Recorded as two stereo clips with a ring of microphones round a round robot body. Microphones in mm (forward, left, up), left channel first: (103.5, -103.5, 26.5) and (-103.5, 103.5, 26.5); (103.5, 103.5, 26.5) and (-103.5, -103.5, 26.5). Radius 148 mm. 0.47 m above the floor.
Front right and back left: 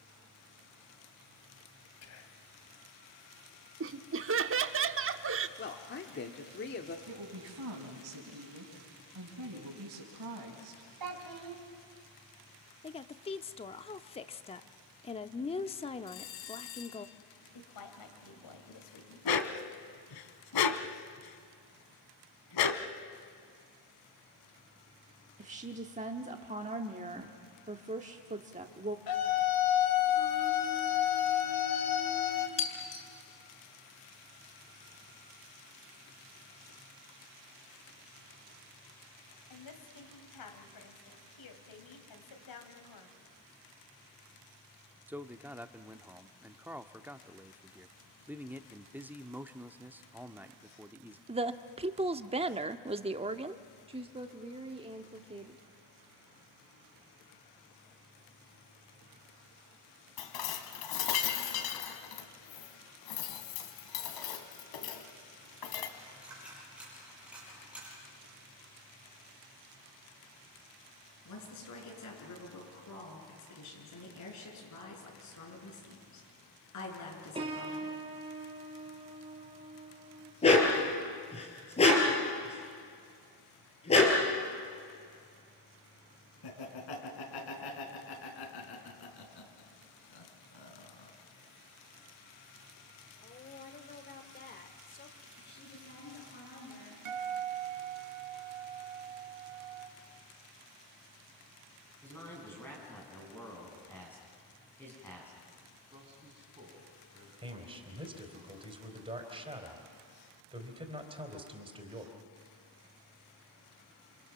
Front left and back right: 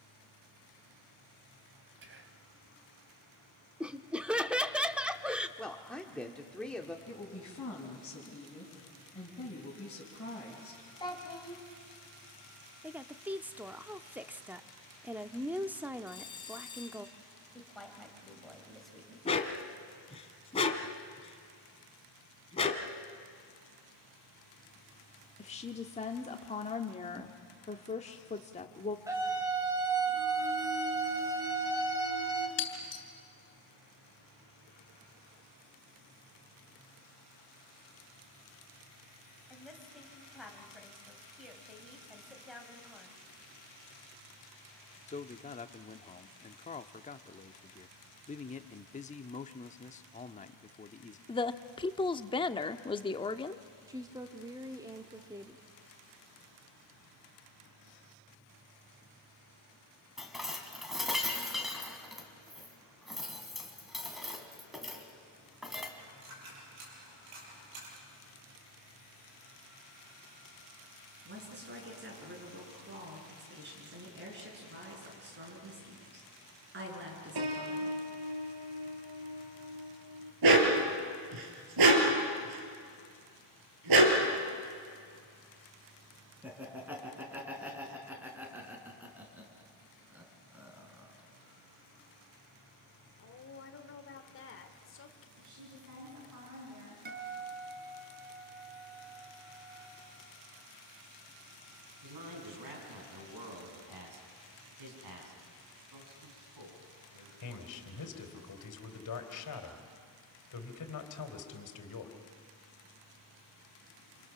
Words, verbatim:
Well, I've been to three of them. It will be fun, said Edith, and Betty will be surprised. Betty. They got the feed store all fixed up, and a new sign on it, black and gold. We quite like to be going this week. If she descends upon our mirror, her first footstep will... And this thinking pattern brings us here. They meet and sit down in a room. Sylvie got up and went home, and Carl forgot the lay figure, leaving it in busy motionlessness all night before the easel. The People's Banner was the organ. She was both weary and placated. Once the story gets out, the river will crawl like stations, and the airships rise like a storm of mosquitoes. I laughed as I followed it. Hamish and his difficulties were the dark shadow, though he could not tell this to Mister York.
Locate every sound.
2.0 s whispering: 85° right, 2.5 m
3.8 s laughter: 140° left, 1.0 m
5.6 s a man speaking: 40° right, 1.4 m
7.1 s a woman speaking: 110° left, 4 m
11.0 s a child speaking: 120° left, 3.5 m
12.8 s a woman speaking: 60° right, 0.7 m
16.1 s a bell: 30° right, 2.5 m
17.5 s a woman speaking: 45° right, 3 m
19.2 s a dog barking: 25° right, 1.5 m
25.4 s a woman speaking: 95° left, 1.1 m
29.1 s a scream: 55° right, 2.0 m
32.6 s breaking glass: 25° left, 3 m
39.5 s a woman speaking: 45° right, 3.5 m
45.1 s a man speaking: 60° left, 0.8 m
51.3 s a woman speaking: 95° left, 0.8 m
53.9 s a woman speaking: 170° left, 1.1 m
60.2 s dishes clattering: 45° right, 2.5 m
66.0 s a dropped coin: 140° right, 7 m
71.2 s a woman speaking: 80° right, 7.5 m
77.3 s a piano: 150° right, 3 m
80.4 s a dog barking: 115° right, 4.5 m
86.4 s laughter: 50° right, 4.5 m
93.2 s a woman speaking: 10° left, 2 m
95.4 s a woman speaking: 105° right, 7.5 m
97.0 s a guitar: 165° left, 2.5 m
102.0 s a man speaking: 130° right, 5.5 m
105.9 s a man speaking: 155° right, 4.5 m
107.4 s a man speaking: 65° left, 3 m